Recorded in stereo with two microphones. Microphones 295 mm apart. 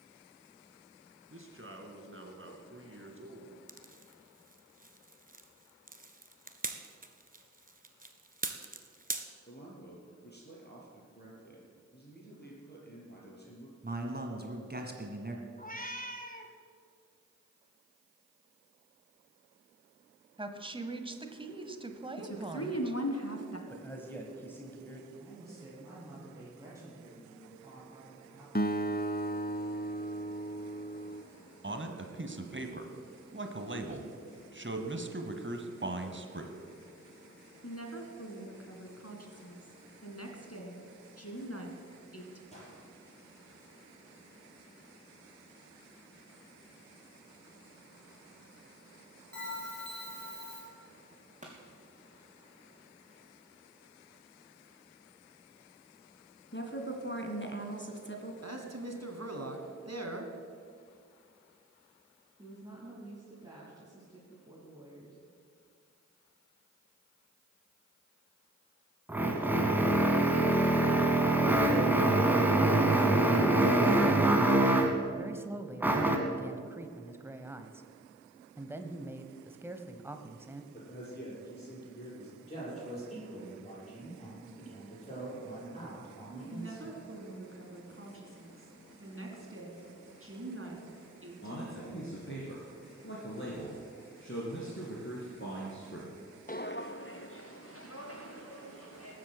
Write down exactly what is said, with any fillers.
This child was now about three years old. The longboat, which slid off the railhead, was immediately put in by those who moved. My lungs were gasping in every... How could she reach the keys to play it took three and one half that. But as yet, he seemed very sick. My mother made Gretchen on it, a piece of paper, like a label, showed Mister Wicker's fine script. He never fully recovered consciousness. The next day, June ninth, eighteen. Never before in the annals of civil... As to Mister Verloc, there... He was not in the least abashed as he stood before the lawyers. Very slowly, a light began to creep in his gray eyes. And then he made the scarcely obvious answer. But as yet, he seemed to hear his judge was equally obliging and began to throw one out. Never fully recovered consciousness. The next day, June ninth, eighteen. On it, a piece of paper, like a label, showed Mister Wicker's fine script.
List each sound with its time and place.
1.3 s a man speaking: 45° right (ahead or behind), 2.5 m
3.7 s a pop: 30° right (ahead or behind), 1.0 m
9.5 s a man speaking: 35° left (ahead or behind), 4.5 m
13.8 s a man speaking: 35° right (ahead or behind), 1.9 m
15.6 s a cat meowing: 30° left (ahead or behind), 1.3 m
20.4 s a woman speaking: 15° right (ahead or behind), 1.1 m
22.2 s a woman speaking: 55° left (ahead or behind), 1.7 m
23.7 s a man speaking: 5° left (ahead or behind), 1.5 m
25.1 s a man speaking: 10° right (ahead or behind), 7 m
28.6 s a guitar: 30° left (ahead or behind), 0.5 m
31.6 s a man speaking: 40° right (ahead or behind), 1.4 m
37.6 s a woman speaking: 55° left (ahead or behind), 2 m
42.5 s a gunshot: 25° left (ahead or behind), 5.5 m
49.3 s a bell: 35° right (ahead or behind), 5 m
51.4 s a pop: 25° right (ahead or behind), 3 m
56.5 s a woman speaking: 40° left (ahead or behind), 1.9 m
58.4 s a man speaking: 60° right (ahead or behind), 1.9 m
62.4 s a woman speaking: 15° right (ahead or behind), 2.5 m
69.1 s a drill: 5° right (ahead or behind), 1.4 m
75.2 s a man speaking: 10° right (ahead or behind), 0.9 m
80.7 s a man speaking: 35° left (ahead or behind), 6 m
82.4 s a man speaking: 20° left (ahead or behind), 7.5 m
86.5 s a woman speaking: 45° right (ahead or behind), 3 m
91.4 s a man speaking: 40° left (ahead or behind), 3 m
96.5 s footsteps: 30° left (ahead or behind), 0.5 m; by 99.1 s 50° left (ahead or behind), 3.5 m